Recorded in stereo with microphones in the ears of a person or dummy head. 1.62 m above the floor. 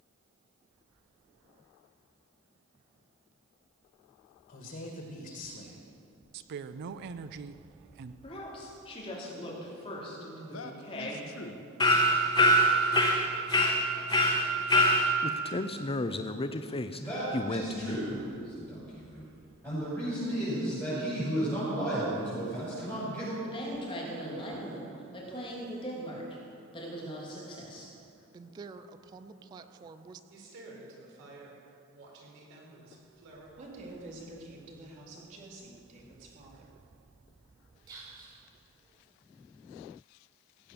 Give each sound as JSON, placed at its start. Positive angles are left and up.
{"t": 4.5, "sound": "a man speaking", "side_deg": 50, "distance_m": 1.9}
{"t": 6.3, "sound": "a woman speaking", "side_deg": -60, "distance_m": 0.7}
{"t": 8.2, "sound": "a woman speaking", "side_deg": 35, "distance_m": 3.0}
{"t": 10.4, "sound": "a man speaking", "side_deg": 75, "distance_m": 1.5}
{"t": 11.8, "sound": "hammering", "side_deg": 20, "distance_m": 1.0}
{"t": 15.2, "sound": "a man speaking", "side_deg": 30, "distance_m": 0.6}
{"t": 17.0, "sound": "a man speaking", "side_deg": 20, "distance_m": 6.0}
{"t": 23.4, "sound": "a woman speaking", "side_deg": 30, "distance_m": 3.0}
{"t": 28.3, "sound": "a woman speaking", "side_deg": -25, "distance_m": 0.7}
{"t": 30.3, "sound": "a woman speaking", "side_deg": -70, "distance_m": 4.5}
{"t": 33.6, "sound": "a woman speaking", "side_deg": -40, "distance_m": 3.5}
{"t": 37.9, "sound": "whispering", "side_deg": -20, "distance_m": 6.0}